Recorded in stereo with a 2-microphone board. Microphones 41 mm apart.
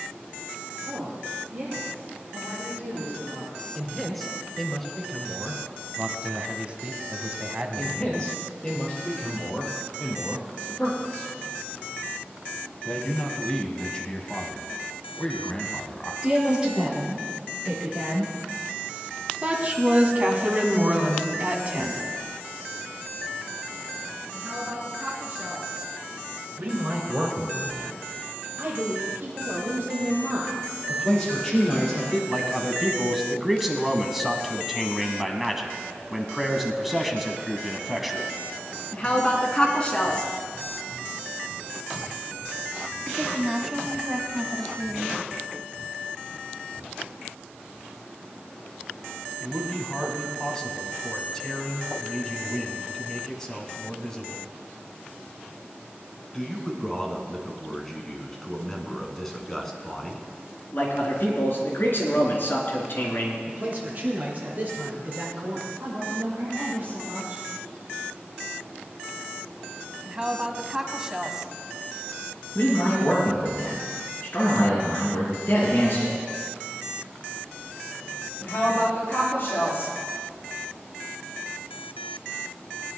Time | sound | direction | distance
0.9 | a woman speaking | 50° right (ahead or behind) | 6 m
3.8 | a man speaking | 5° left (ahead or behind) | 2 m
6.0 | a man speaking | 30° right (ahead or behind) | 1.1 m
7.8 | a man speaking | 20° left (ahead or behind) | 4 m
12.8 | a man speaking | 20° left (ahead or behind) | 1.4 m
16.2 | a woman speaking | 15° right (ahead or behind) | 4.5 m
19.4 | a woman speaking | 35° right (ahead or behind) | 1.7 m
24.3 | a woman speaking | 40° right (ahead or behind) | 1.8 m
26.6 | a man speaking | 55° right (ahead or behind) | 2.5 m
28.6 | a woman speaking | 50° right (ahead or behind) | 4.5 m
30.9 | a man speaking | 10° left (ahead or behind) | 4.5 m
32.3 | a man speaking | 5° right (ahead or behind) | 1.1 m
38.9 | a woman speaking | 25° left (ahead or behind) | 2.5 m
43.1 | a woman speaking | 5° right (ahead or behind) | 1.0 m
49.4 | a man speaking | 15° left (ahead or behind) | 1.6 m
56.3 | a man speaking | 10° left (ahead or behind) | 1.9 m
60.7 | a man speaking | 55° left (ahead or behind) | 3 m
63.5 | a man speaking | 40° right (ahead or behind) | 4 m
65.8 | a woman speaking | 55° right (ahead or behind) | 5.5 m
70.0 | a woman speaking | 15° right (ahead or behind) | 1.1 m
72.5 | a man speaking | 45° left (ahead or behind) | 3 m
78.4 | a woman speaking | 50° left (ahead or behind) | 5.5 m